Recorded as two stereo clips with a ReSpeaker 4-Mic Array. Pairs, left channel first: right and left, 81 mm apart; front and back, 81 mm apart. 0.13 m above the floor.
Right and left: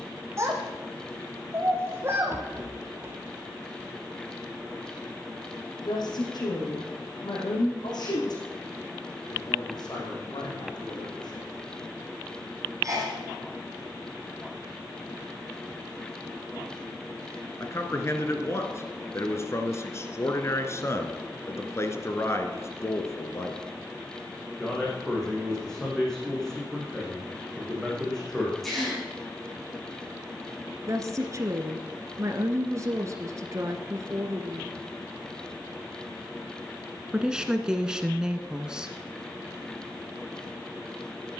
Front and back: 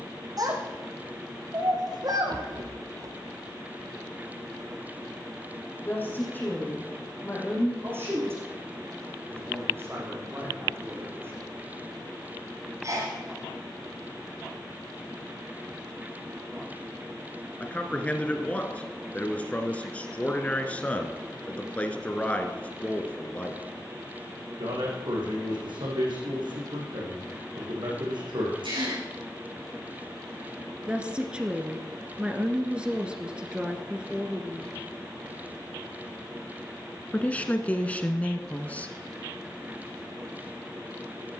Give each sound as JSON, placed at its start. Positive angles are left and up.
{"t": 0.4, "sound": "a child speaking", "azimuth_deg": 145, "distance_m": 4.5}
{"t": 2.3, "sound": "a rattle", "azimuth_deg": 150, "distance_m": 1.4}
{"t": 5.8, "sound": "a woman speaking", "azimuth_deg": -65, "distance_m": 6.0}
{"t": 7.8, "sound": "a man speaking", "azimuth_deg": -120, "distance_m": 7.5}
{"t": 12.8, "sound": "a sneeze", "azimuth_deg": 135, "distance_m": 6.0}
{"t": 17.6, "sound": "a man speaking", "azimuth_deg": -65, "distance_m": 1.8}
{"t": 24.6, "sound": "a man speaking", "azimuth_deg": -175, "distance_m": 6.0}
{"t": 28.6, "sound": "a gasp", "azimuth_deg": -175, "distance_m": 7.0}
{"t": 30.9, "sound": "a woman speaking", "azimuth_deg": 110, "distance_m": 1.6}
{"t": 37.1, "sound": "a woman speaking", "azimuth_deg": 30, "distance_m": 1.1}